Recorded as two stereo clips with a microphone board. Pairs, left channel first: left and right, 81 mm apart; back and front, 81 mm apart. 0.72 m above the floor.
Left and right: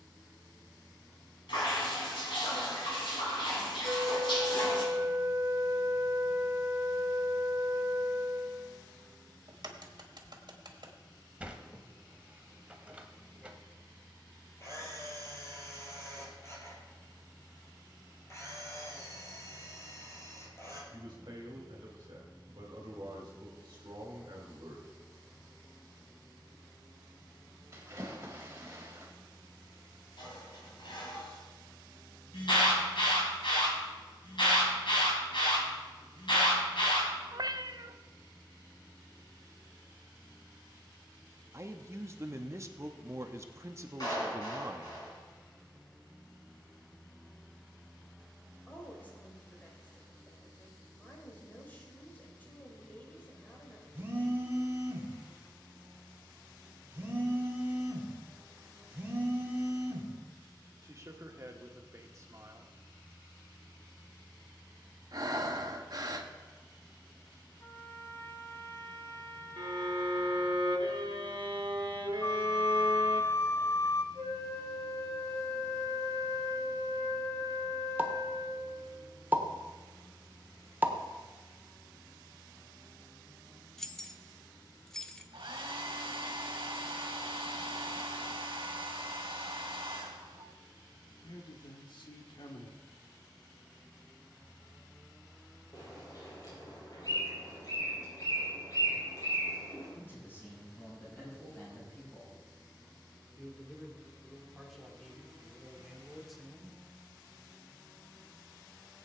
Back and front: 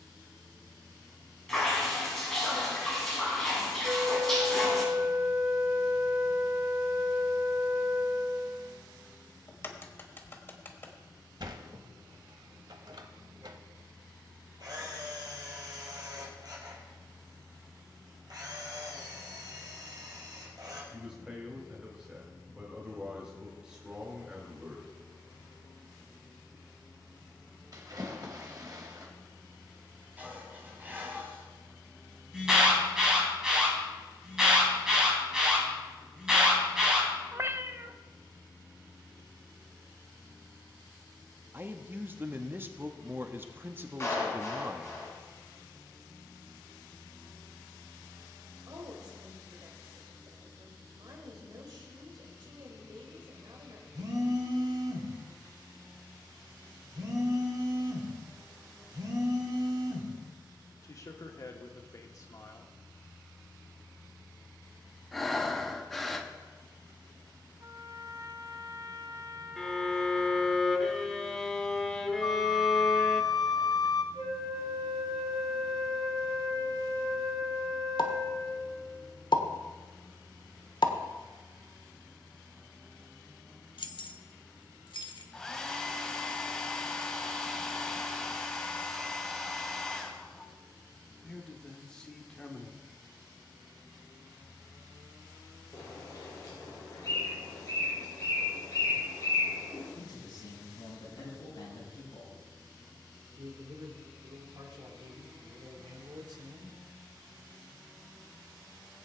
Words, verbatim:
He was pale and upset, but otherwise looked strong and alert. I have used them in this book more as principles of the mind. Oh, exclaimed the vexatious Pendleton. Mine with no shoes and too many days and not enough sleep. She shook her head with a faint smile. Where did the sea terminate? Into the sea roamed a pitiful band of people. They live in little parts like Haiti, little landlords, no?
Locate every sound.
1.5 s dripping: 95° left, 5 m
3.8 s a flute: 50° right, 0.6 m
9.5 s a crack: 115° right, 1.3 m
11.4 s a sliding door: 15° right, 0.9 m
14.6 s a camera shutter: 35° left, 3 m
20.9 s a man speaking: 75° right, 2 m
27.7 s a splash: 35° right, 2.5 m
30.2 s dishes clattering: 70° left, 3.5 m
32.3 s an alarm: 80° left, 3.5 m
37.3 s a cat meowing: 55° right, 0.5 m
41.5 s a man speaking: 50° right, 0.9 m
44.0 s a clap: 125° left, 5.5 m
48.7 s a woman speaking: 20° left, 3 m
53.9 s a phone buzzing: 30° right, 1.8 m
60.8 s a man speaking: 140° right, 1.4 m
65.1 s breathing: 90° right, 0.9 m
67.6 s a trumpet: 35° left, 1.2 m
69.6 s a violin: 90° right, 1.5 m
72.2 s a flute: 145° left, 0.7 m
74.1 s a flute: 35° left, 1.9 m
78.0 s a pop: 160° right, 1.3 m
83.8 s keys jangling: 175° left, 0.8 m
85.3 s a hair dryer: 95° right, 1.8 m
91.2 s a man speaking: 100° left, 1.4 m
95.7 s a bird: 130° left, 6.5 m
99.9 s a man speaking: 150° left, 5 m
103.4 s a man speaking: straight ahead, 2.5 m